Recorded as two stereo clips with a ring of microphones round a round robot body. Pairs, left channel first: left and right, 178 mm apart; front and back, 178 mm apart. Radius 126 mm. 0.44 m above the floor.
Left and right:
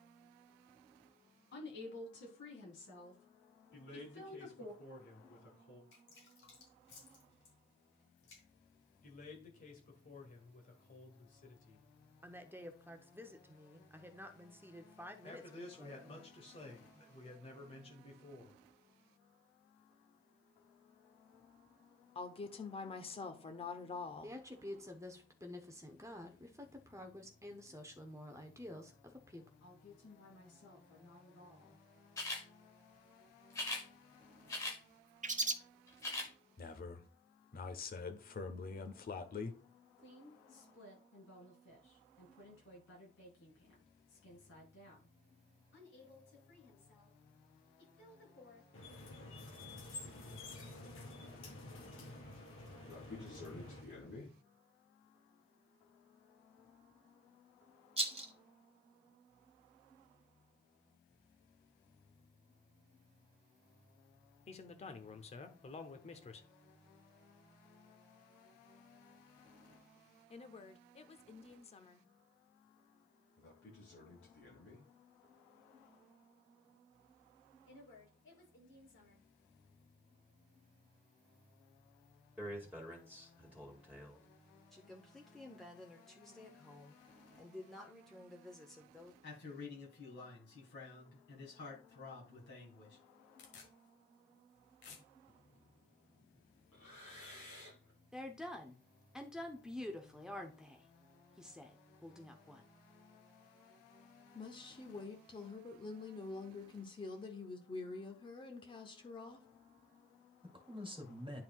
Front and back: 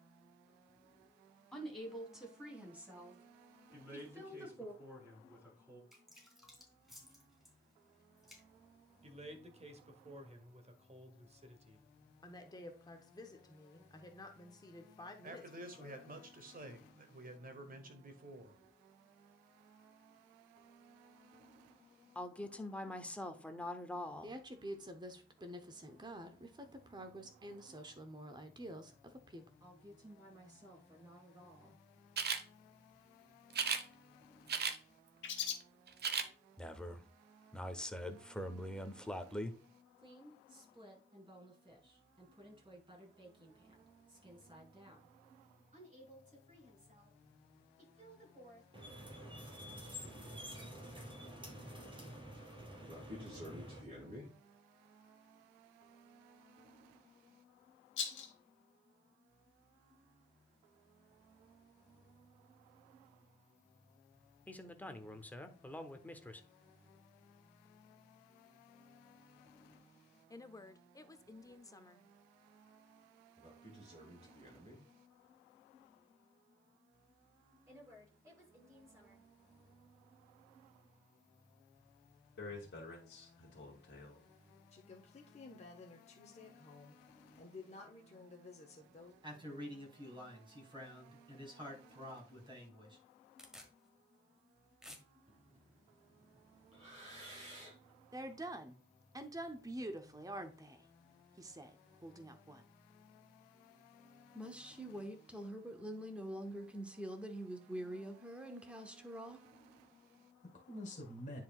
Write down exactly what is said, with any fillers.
Unable to free himself, he laid he the case the before him with a cold. He laid the case before him with a cold lucidity. On that day of Clark's visit to me, I had not been seated five minutes. After this, we had much to say that we had never mentioned before. I'll get him by myself, or not at all. The attributes of this beneficent God reflect the progress and the social and moral ideals of a people. I'll get him by myself, or not at all. Never, I said firmly and flatly. Clean, split, and bone the fish, and put into a buttered baking pan, skin side down. Unable to free himself, he filled the board. Not be deserted to the enemy. He's in the dining room, sir, along with Mistress. In a word, it was Indian summer. Not be deserted to the enemy. In a word, it was Indian summer. Various veterans had told him tale. She completely abandoned her Tuesday at home and did not return the visits of those. After reading a few lines, he frowned and his heart throbbed with anguish. They're done, and done beautifully, aren't they? He said, holding up one. Must she wait till Herbert Linley no longer concealed that he was weary of her and cast her off? The coolness of men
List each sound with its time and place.
1.5 s a woman speaking: 85° left, 3 m; by 4.7 s 110° left, 5 m
3.7 s a man speaking: 100° left, 4.5 m
5.9 s dripping: 90° left, 3.5 m
9.0 s a man speaking: 135° left, 1.6 m
12.2 s a woman speaking: 30° right, 1.0 m
15.2 s a man speaking: 150° left, 1.7 m
22.1 s a woman speaking: 80° left, 1.1 m
24.2 s a woman speaking: 145° right, 0.8 m
29.6 s a woman speaking: 115° left, 6.5 m
32.2 s a camera shutter: 165° left, 0.9 m
35.2 s a bird: 40° right, 0.8 m
36.6 s a man speaking: 85° left, 1.2 m
40.0 s a woman speaking: 115° left, 4.5 m
45.7 s a woman speaking: 130° left, 6 m
48.7 s a squeak: 115° left, 2.5 m
52.8 s a man speaking: 125° left, 5 m
58.0 s a rattle: 35° right, 1.2 m
64.5 s a man speaking: 75° left, 1.1 m
70.3 s a woman speaking: 60° left, 0.9 m
73.4 s a man speaking: 130° left, 6.5 m
77.7 s a woman speaking: 105° left, 7 m
82.4 s a man speaking: 10° right, 1.9 m
84.7 s a woman speaking: 5° left, 1.2 m
89.2 s a man speaking: 120° left, 4 m
93.4 s tearing paper: 95° left, 1.8 m
95.3 s breathing: 130° left, 6.5 m
98.1 s a woman speaking: 170° right, 0.7 m
104.3 s a woman speaking: 105° left, 1.2 m
110.4 s a man speaking: 40° right, 2.0 m